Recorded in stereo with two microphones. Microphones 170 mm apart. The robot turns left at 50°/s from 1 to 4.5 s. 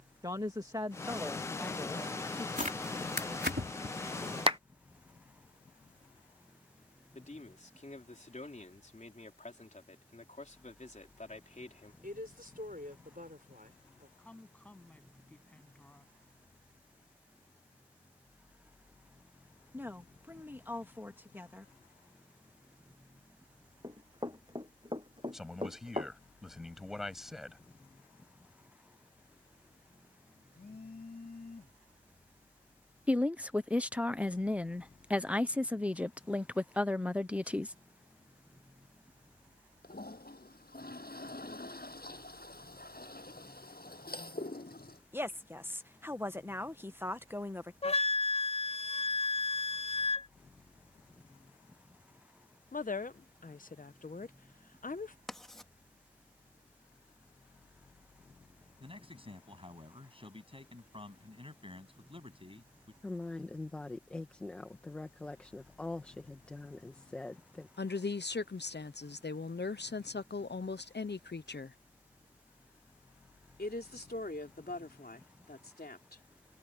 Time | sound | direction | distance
0.2 | a woman speaking | 155° right | ?
2.6 | tearing paper | 45° right (ahead or behind) | ?
4.5 | a clap | 30° right (ahead or behind) | ?
7.2 | a man speaking | 45° left (ahead or behind) | ?
12.0 | a woman speaking | 60° right (ahead or behind) | ?
14.2 | a woman speaking | 10° left (ahead or behind) | ?
19.7 | a woman speaking | 10° right (ahead or behind) | ?
23.8 | running footsteps | 20° right (ahead or behind) | ?
25.3 | a man speaking | centre (ahead or behind) | ?
30.5 | a phone buzzing | 65° left (ahead or behind) | ?
33.1 | a woman speaking | 5° right (ahead or behind) | ?
39.8 | a toilet flushing | 65° left (ahead or behind) | ?
45.1 | a woman speaking | 10° right (ahead or behind) | ?
47.8 | a flute | 35° left (ahead or behind) | ?
52.7 | a woman speaking | 55° left (ahead or behind) | ?
55.3 | writing | 5° left (ahead or behind) | ?
58.8 | a man speaking | 30° right (ahead or behind) | ?
63.0 | a woman speaking | 5° left (ahead or behind) | ?
67.8 | a woman speaking | 85° left | ?
73.6 | a woman speaking | 65° left (ahead or behind) | ?